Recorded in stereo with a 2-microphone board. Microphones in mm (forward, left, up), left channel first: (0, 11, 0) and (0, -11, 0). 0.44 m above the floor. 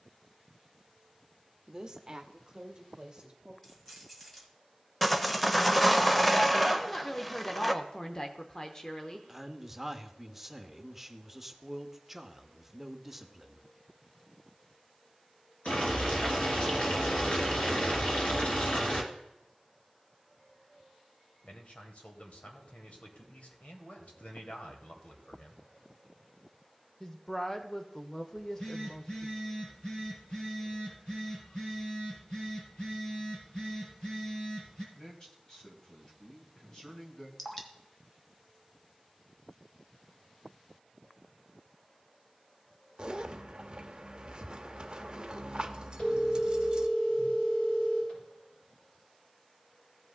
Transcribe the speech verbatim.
This active clergy place is poking. I'm not really hurt at all, Thorndyke replied cheerily. And as I have been saying, she was a spoiled child with no discipline. Menenschein sold them simultaneously to East and West. Then he died, luckily for him. His bride was the loveliest and most... Next, said Fledgeby, concerning the...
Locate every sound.
1.7 s a woman speaking: 25° right (ahead or behind), 0.8 m; by 3.5 s 35° right (ahead or behind), 1.9 m
3.6 s keys jangling: 5° left (ahead or behind), 1.8 m
5.0 s sawing: centre (ahead or behind), 0.6 m
6.7 s a woman speaking: 25° left (ahead or behind), 0.8 m
9.3 s a man speaking: 10° right (ahead or behind), 0.8 m
15.7 s boiling: 55° left (ahead or behind), 2.5 m
21.5 s a man speaking: 60° left (ahead or behind), 1.7 m
27.0 s a woman speaking: 20° left (ahead or behind), 1.1 m
28.3 s a phone buzzing: 35° left (ahead or behind), 4.5 m
35.0 s a man speaking: 25° left (ahead or behind), 3 m
37.4 s dripping: 10° left (ahead or behind), 1.2 m
43.0 s a zipper: 35° right (ahead or behind), 0.6 m
46.0 s a phone ringing: 55° left (ahead or behind), 5 m